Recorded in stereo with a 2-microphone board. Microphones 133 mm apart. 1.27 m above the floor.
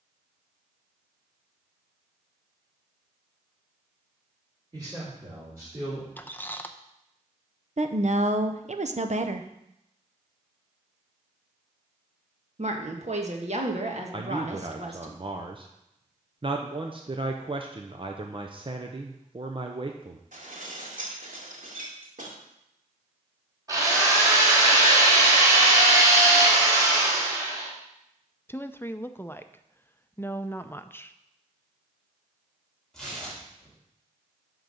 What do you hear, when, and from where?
4.7 s a man speaking: 35° right (ahead or behind), 4.5 m; by 6.1 s 20° right (ahead or behind), 3.5 m
6.2 s a squeak: 15° left (ahead or behind), 0.6 m
7.8 s a woman speaking: 60° right (ahead or behind), 0.7 m
12.6 s a woman speaking: 55° right (ahead or behind), 1.5 m
14.1 s a man speaking: 40° right (ahead or behind), 0.7 m
20.3 s dishes clattering: 80° right, 2 m
23.7 s a drill: 25° right (ahead or behind), 3 m
28.5 s a woman speaking: 15° left (ahead or behind), 0.5 m
32.9 s tearing paper: 5° left (ahead or behind), 3.5 m